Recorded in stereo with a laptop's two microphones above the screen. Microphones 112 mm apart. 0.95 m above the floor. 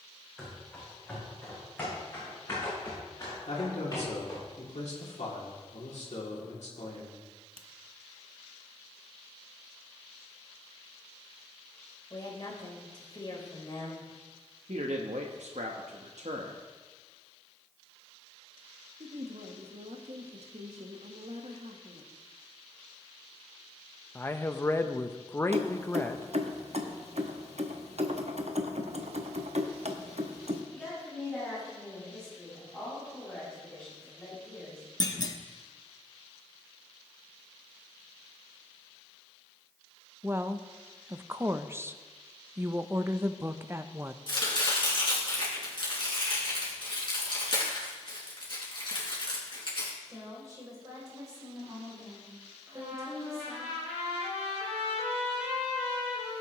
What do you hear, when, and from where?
0.4 s running footsteps: 5° left (ahead or behind), 3.5 m; by 4.5 s 35° left (ahead or behind), 7.5 m
3.5 s a man speaking: 80° left, 2.5 m
7.6 s a finger snap: 55° right (ahead or behind), 1.0 m
12.1 s a woman speaking: 40° left (ahead or behind), 4 m
14.7 s a man speaking: 80° right, 0.9 m
19.0 s a woman speaking: 70° right (ahead or behind), 1.3 m
24.1 s a man speaking: 20° left (ahead or behind), 0.8 m
25.5 s keys jangling: 70° right (ahead or behind), 0.8 m
30.7 s a woman speaking: 10° left (ahead or behind), 5.5 m
35.0 s a clunk: 35° left (ahead or behind), 1.0 m
40.2 s a woman speaking: 20° right (ahead or behind), 0.6 m
44.3 s chopping: 40° left (ahead or behind), 3.5 m
50.0 s a woman speaking: 30° right (ahead or behind), 3.5 m
52.7 s a trumpet: 20° right (ahead or behind), 5.5 m